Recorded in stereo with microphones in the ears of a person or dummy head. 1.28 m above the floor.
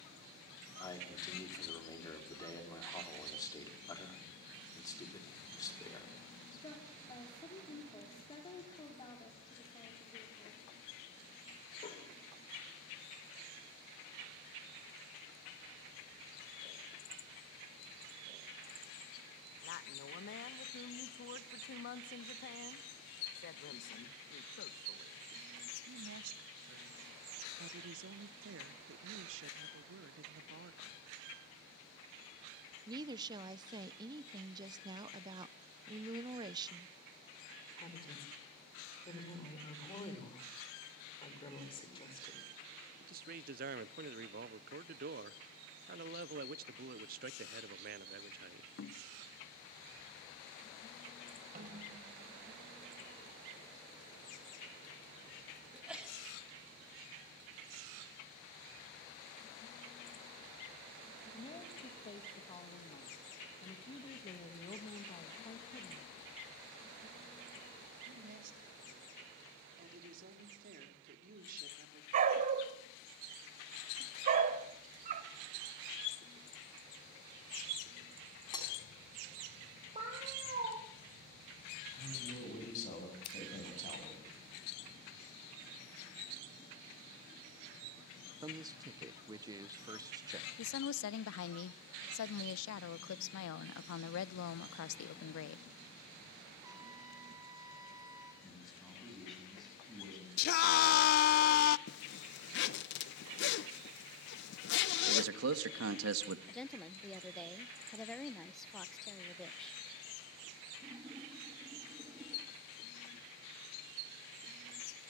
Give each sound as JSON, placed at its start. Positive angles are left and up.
{"t": 0.8, "sound": "a man speaking", "side_deg": 20, "distance_m": 4.0}
{"t": 6.5, "sound": "a woman speaking", "side_deg": 25, "distance_m": 3.5}
{"t": 11.8, "sound": "dishes clattering", "side_deg": 30, "distance_m": 3.0}
{"t": 19.6, "sound": "a woman speaking", "side_deg": 55, "distance_m": 1.1}
{"t": 25.9, "sound": "a woman speaking", "side_deg": -65, "distance_m": 0.9}
{"t": 32.9, "sound": "a woman speaking", "side_deg": -25, "distance_m": 0.7}
{"t": 37.8, "sound": "a woman speaking", "side_deg": 25, "distance_m": 4.5}
{"t": 43.0, "sound": "a man speaking", "side_deg": -45, "distance_m": 0.6}
{"t": 48.8, "sound": "knocking", "side_deg": 60, "distance_m": 0.6}
{"t": 51.5, "sound": "a snare drum", "side_deg": -50, "distance_m": 4.5}
{"t": 55.7, "sound": "a sneeze", "side_deg": -5, "distance_m": 4.0}
{"t": 61.3, "sound": "a woman speaking", "side_deg": 25, "distance_m": 1.9}
{"t": 68.0, "sound": "a woman speaking", "side_deg": -50, "distance_m": 3.5}
{"t": 72.1, "sound": "a dog barking", "side_deg": -45, "distance_m": 1.9}
{"t": 78.5, "sound": "breaking glass", "side_deg": 20, "distance_m": 4.5}
{"t": 80.0, "sound": "a cat meowing", "side_deg": -30, "distance_m": 6.5}
{"t": 81.9, "sound": "a man speaking", "side_deg": 45, "distance_m": 8.0}
{"t": 83.2, "sound": "scissors", "side_deg": 30, "distance_m": 4.5}
{"t": 88.4, "sound": "a man speaking", "side_deg": -20, "distance_m": 0.7}
{"t": 90.6, "sound": "a woman speaking", "side_deg": 75, "distance_m": 0.6}
{"t": 96.6, "sound": "a trumpet", "side_deg": -25, "distance_m": 4.5}
{"t": 98.4, "sound": "a man speaking", "side_deg": 0, "distance_m": 8.5}
{"t": 100.4, "sound": "a scream", "side_deg": 50, "distance_m": 0.6}
{"t": 101.9, "sound": "a zipper", "side_deg": 60, "distance_m": 0.8}
{"t": 105.1, "sound": "a man speaking", "side_deg": -80, "distance_m": 1.4}
{"t": 106.5, "sound": "a woman speaking", "side_deg": 5, "distance_m": 0.5}
{"t": 110.8, "sound": "a splash", "side_deg": -20, "distance_m": 1.0}